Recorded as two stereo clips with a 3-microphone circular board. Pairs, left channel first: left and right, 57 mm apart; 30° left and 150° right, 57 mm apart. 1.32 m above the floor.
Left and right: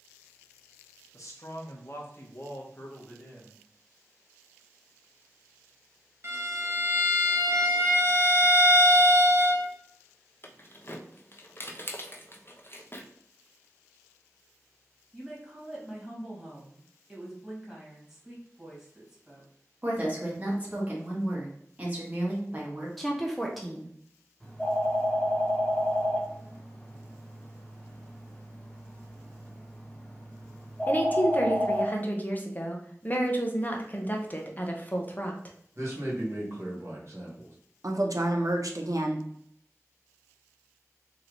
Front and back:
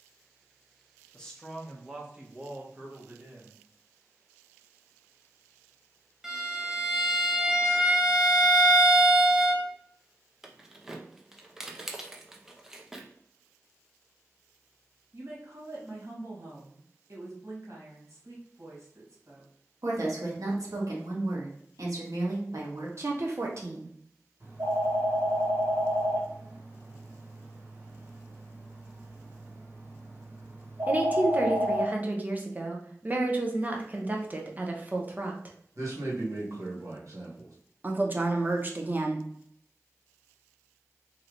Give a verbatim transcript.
A strong and lofty wall girdled it in. You may call it my humble home. It was Blinkiron's sleek voice that spoke. Porthos, who had not spoken one word, answered merely by a word. Chapter fourteen. In eighteen thirty-three, a hundred years ago, marriage was not conducted at a full trot. This may be made clear by examples. Uncle John emerged again.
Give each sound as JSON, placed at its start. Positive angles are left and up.
{"t": 1.1, "sound": "a man speaking", "azimuth_deg": 100, "distance_m": 0.8}
{"t": 6.2, "sound": "a violin", "azimuth_deg": -70, "distance_m": 0.8}
{"t": 10.4, "sound": "keys jangling", "azimuth_deg": 130, "distance_m": 0.6}
{"t": 15.1, "sound": "a woman speaking", "azimuth_deg": -175, "distance_m": 1.9}
{"t": 19.8, "sound": "a woman speaking", "azimuth_deg": -155, "distance_m": 1.4}
{"t": 23.0, "sound": "a woman speaking", "azimuth_deg": 175, "distance_m": 0.6}
{"t": 24.4, "sound": "a phone ringing", "azimuth_deg": 165, "distance_m": 2.0}
{"t": 30.9, "sound": "a woman speaking", "azimuth_deg": 150, "distance_m": 0.8}
{"t": 35.8, "sound": "a man speaking", "azimuth_deg": -130, "distance_m": 1.9}
{"t": 37.8, "sound": "a woman speaking", "azimuth_deg": -95, "distance_m": 0.7}